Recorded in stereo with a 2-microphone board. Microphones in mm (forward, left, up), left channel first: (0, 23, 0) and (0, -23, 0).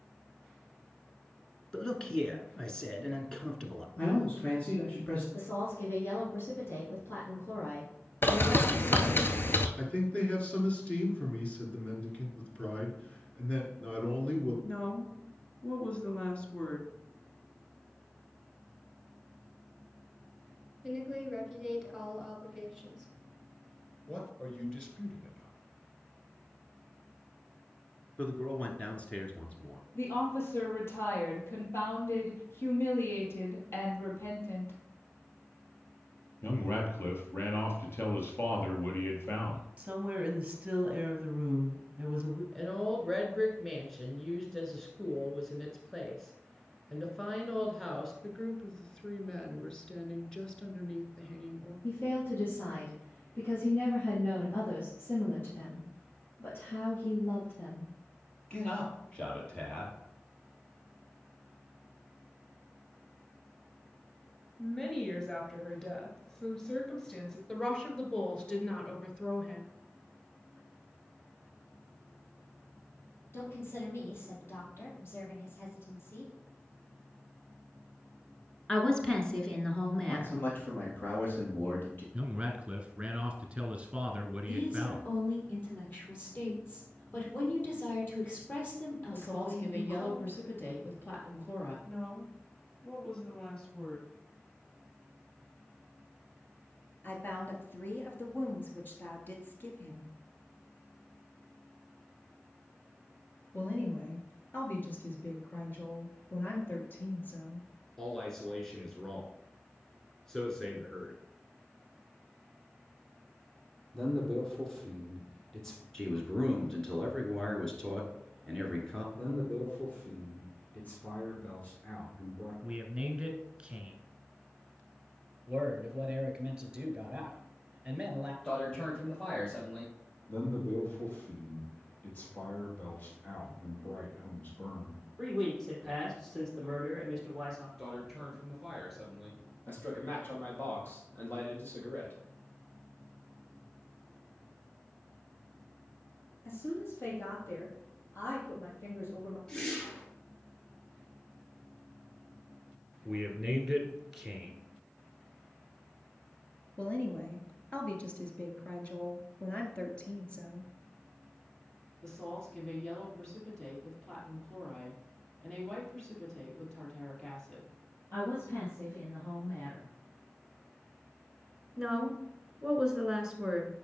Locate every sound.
1.7 s a man speaking: 15° left (ahead or behind), 1.1 m
4.0 s a man speaking: 35° left (ahead or behind), 2 m
5.3 s a woman speaking: 65° left (ahead or behind), 3.5 m
8.2 s a bird: 55° left (ahead or behind), 0.6 m
9.8 s a man speaking: 30° left (ahead or behind), 1.7 m
14.6 s a woman speaking: 30° left (ahead or behind), 1.3 m
20.8 s a woman speaking: 10° left (ahead or behind), 1.7 m
24.1 s a man speaking: 20° left (ahead or behind), 2.0 m
28.2 s a man speaking: 30° left (ahead or behind), 1.2 m
29.9 s a woman speaking: 65° left (ahead or behind), 2.5 m
36.4 s a man speaking: 60° left (ahead or behind), 2.0 m
39.8 s a woman speaking: 25° right (ahead or behind), 1.8 m
42.5 s a woman speaking: 5° left (ahead or behind), 1.2 m
48.2 s a woman speaking: 15° left (ahead or behind), 1.2 m
51.8 s a woman speaking: 50° left (ahead or behind), 3 m
58.5 s a man speaking: 25° left (ahead or behind), 3.5 m
64.6 s a woman speaking: 10° left (ahead or behind), 1.5 m
67.5 s a woman speaking: 20° left (ahead or behind), 1.9 m
73.3 s a woman speaking: 60° left (ahead or behind), 3.5 m
78.7 s a woman speaking: 15° left (ahead or behind), 1.2 m
80.1 s a man speaking: 50° left (ahead or behind), 3.5 m
82.1 s a man speaking: 25° right (ahead or behind), 1.2 m
84.4 s a woman speaking: 45° left (ahead or behind), 3 m
89.1 s a woman speaking: 50° left (ahead or behind), 2.5 m
91.8 s a woman speaking: 20° left (ahead or behind), 2.0 m
97.0 s a woman speaking: 45° left (ahead or behind), 2 m
103.5 s a woman speaking: 45° left (ahead or behind), 2 m
108.0 s a man speaking: 10° left (ahead or behind), 1.6 m
113.9 s a man speaking: 5° left (ahead or behind), 3 m
115.9 s a man speaking: 10° left (ahead or behind), 1.5 m
119.2 s a man speaking: 40° left (ahead or behind), 2.5 m
122.6 s a man speaking: 20° right (ahead or behind), 1.2 m
125.5 s a man speaking: 15° right (ahead or behind), 1.7 m
128.4 s a man speaking: 30° left (ahead or behind), 3.5 m
130.3 s a man speaking: 40° left (ahead or behind), 4 m
135.2 s a man speaking: 5° left (ahead or behind), 4 m
137.8 s a man speaking: centre (ahead or behind), 2 m
139.7 s a man speaking: 45° left (ahead or behind), 3 m
146.4 s a woman speaking: 70° left (ahead or behind), 4 m
149.5 s a whoosh: 25° left (ahead or behind), 4.5 m
153.1 s a man speaking: 5° right (ahead or behind), 1.4 m
156.8 s a woman speaking: 30° left (ahead or behind), 1.6 m
162.0 s a woman speaking: 15° left (ahead or behind), 3.5 m
168.1 s a woman speaking: 65° left (ahead or behind), 2.5 m
171.8 s a woman speaking: 10° right (ahead or behind), 1.2 m